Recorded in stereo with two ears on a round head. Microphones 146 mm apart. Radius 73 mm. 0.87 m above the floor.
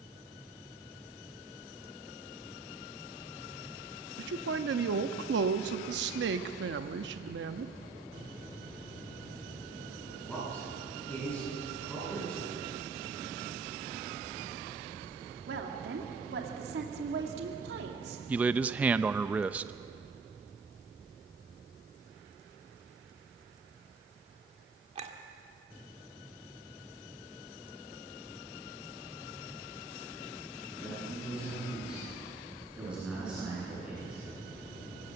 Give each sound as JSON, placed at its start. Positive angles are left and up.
{"t": 4.2, "sound": "a man speaking", "side_deg": -75, "distance_m": 1.0}
{"t": 10.2, "sound": "a man speaking", "side_deg": 10, "distance_m": 8.5}
{"t": 15.5, "sound": "a woman speaking", "side_deg": -70, "distance_m": 2.0}
{"t": 18.3, "sound": "a man speaking", "side_deg": -10, "distance_m": 0.5}
{"t": 24.9, "sound": "a clink", "side_deg": -40, "distance_m": 1.8}
{"t": 30.8, "sound": "a man speaking", "side_deg": -5, "distance_m": 9.0}